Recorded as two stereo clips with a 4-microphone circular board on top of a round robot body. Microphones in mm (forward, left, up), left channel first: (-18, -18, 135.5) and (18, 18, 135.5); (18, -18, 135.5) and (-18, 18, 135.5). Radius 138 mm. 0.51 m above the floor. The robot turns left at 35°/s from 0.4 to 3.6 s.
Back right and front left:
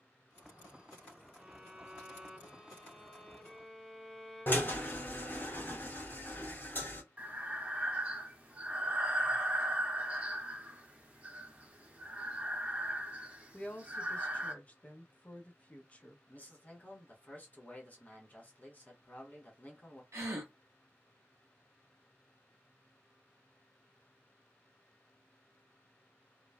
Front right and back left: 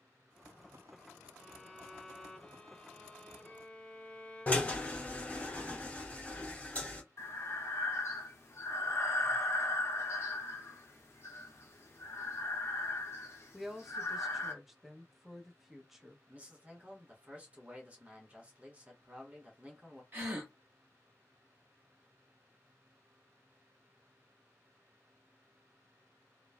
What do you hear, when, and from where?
1.4 s a violin: 10° left, 0.9 m; by 5.5 s 70° right, 0.9 m
4.5 s a drill: 100° right, 1.6 m
7.2 s breathing: 15° right, 0.7 m
13.5 s a woman speaking: 145° right, 0.9 m
16.3 s a man speaking: 175° right, 1.6 m
20.1 s a gasp: 80° left, 0.5 m